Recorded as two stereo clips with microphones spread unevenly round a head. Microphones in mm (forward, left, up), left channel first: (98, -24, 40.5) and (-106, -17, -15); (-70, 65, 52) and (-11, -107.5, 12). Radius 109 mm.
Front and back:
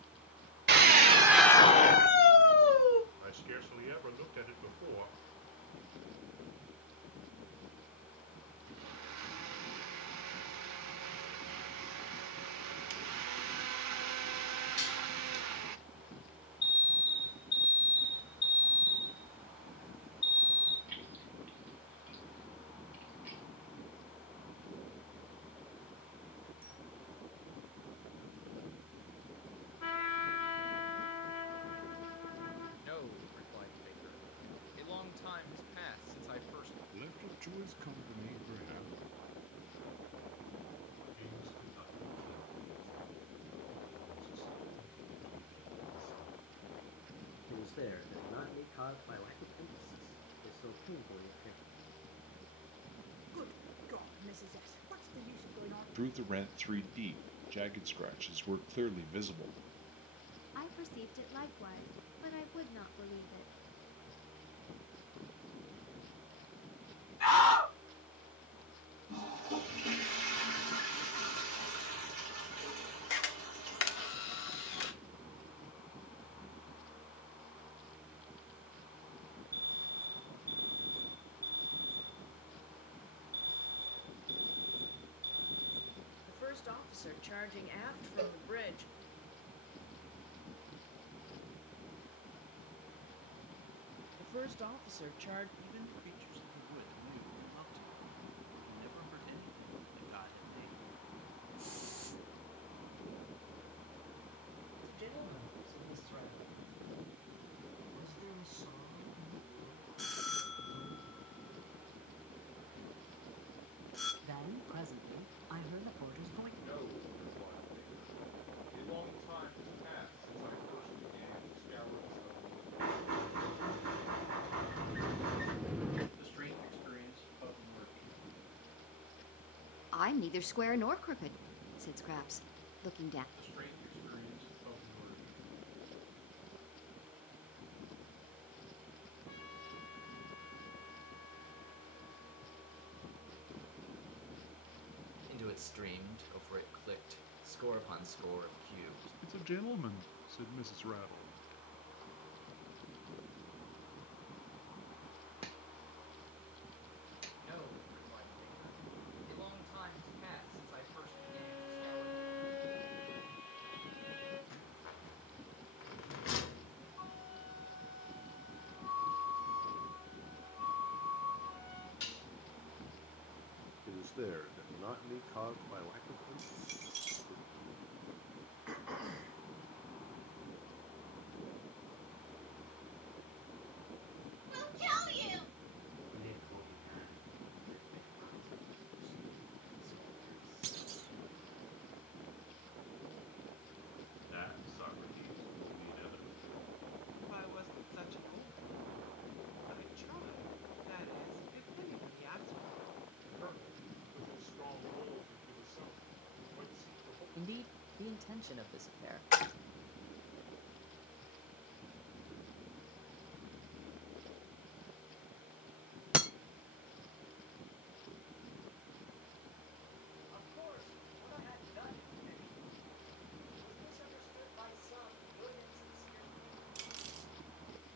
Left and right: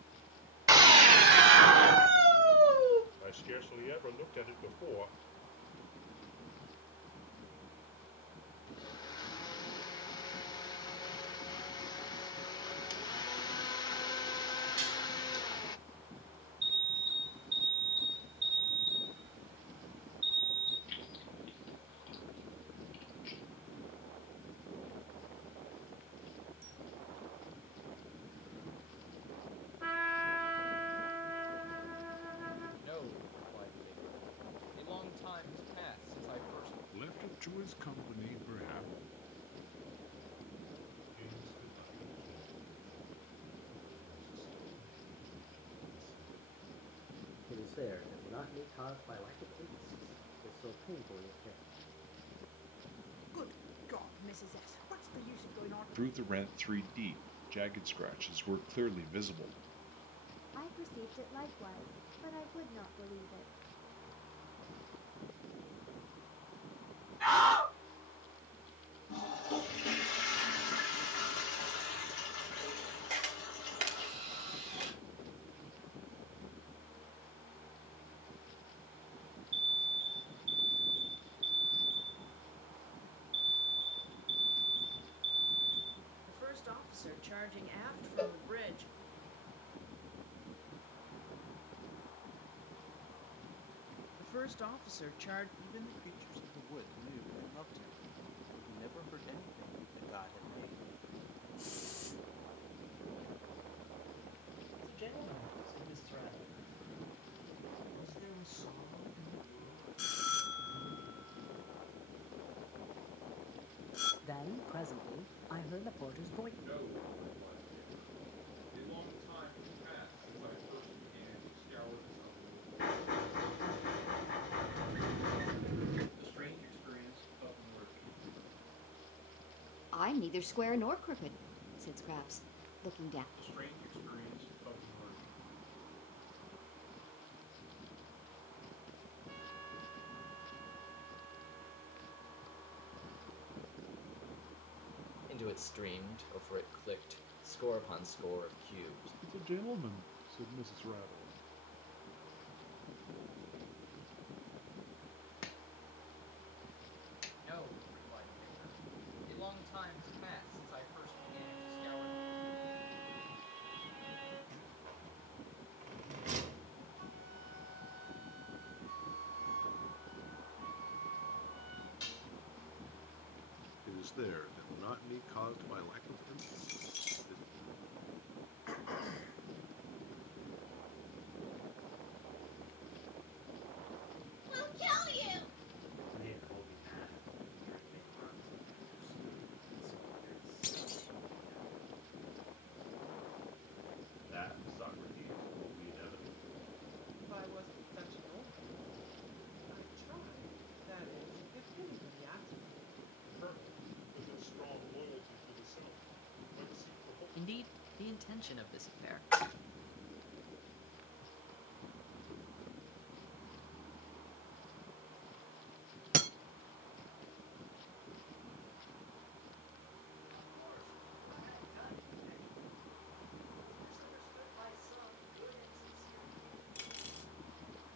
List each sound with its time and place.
0.7 s a scream: 140° right, 1.2 m; by 3.0 s 25° right, 2.5 m
3.2 s a man speaking: 160° left, 1.8 m
8.7 s a blender: 175° left, 0.6 m
14.8 s dishes clattering: 55° right, 4.5 m
16.6 s an alarm: 85° right, 2.5 m
20.9 s keys jangling: 90° left, 2.0 m
26.6 s a camera shutter: 130° right, 1.4 m
29.8 s a trumpet: 15° left, 2.5 m
32.8 s a man speaking: 40° left, 0.7 m
36.9 s a man speaking: 130° left, 0.6 m
41.1 s a man speaking: 20° right, 5 m
47.5 s a man speaking: 30° left, 0.9 m
53.3 s a woman speaking: 140° left, 0.8 m
56.0 s a man speaking: 120° right, 0.8 m
60.5 s a woman speaking: 30° left, 0.7 m
67.2 s a scream: 15° left, 2 m
69.1 s a toilet flushing: 120° left, 5 m
73.1 s a camera shutter: 10° right, 1.4 m
79.5 s an alarm: 100° right, 0.6 m
86.3 s a woman speaking: 45° right, 1.3 m
88.2 s a cowbell: 175° right, 0.9 m
94.2 s a woman speaking: 115° left, 0.6 m
95.6 s a man speaking: straight behind, 1.0 m
101.6 s a hiss: 85° left, 4 m
104.8 s a man speaking: 105° left, 6.5 m
107.9 s a woman speaking: 135° left, 4.5 m
110.0 s a bell: 90° left, 0.8 m
114.2 s a man speaking: 175° left, 0.9 m
116.6 s a man speaking: 50° right, 5 m
122.8 s knocking: 130° left, 4 m
124.5 s a sliding door: 80° right, 0.6 m
126.2 s a man speaking: 35° right, 7.5 m
129.9 s a woman speaking: 45° left, 0.5 m
133.3 s a man speaking: 115° left, 4 m
139.3 s a trumpet: 25° right, 5.5 m
145.3 s a man speaking: 165° left, 1.6 m
149.2 s a man speaking: 5° right, 0.6 m
155.4 s chopping: 110° left, 1.5 m
157.4 s a man speaking: 95° left, 4.5 m
161.1 s a violin: 50° right, 4.5 m
164.5 s a rattle: 35° right, 0.7 m
167.0 s a flute: 25° right, 4.5 m
172.0 s dishes clattering: 40° left, 2 m
173.9 s a man speaking: 95° left, 0.8 m
176.4 s keys jangling: 135° left, 3.5 m
178.7 s throat clearing: 95° left, 2 m
184.5 s a shout: 150° left, 2.0 m
186.1 s a man speaking: 120° left, 4 m
190.6 s a clunk: 160° left, 0.5 m
194.3 s a man speaking: 25° left, 2 m
197.3 s a woman speaking: 5° left, 1.5 m
203.2 s a man speaking: 105° left, 6 m
207.3 s a man speaking: 95° left, 0.8 m
209.3 s a splash: 35° left, 0.6 m
216.1 s breaking glass: 70° right, 0.5 m
220.3 s a man speaking: 50° right, 6.5 m
226.8 s cutlery clinking: 170° left, 1.0 m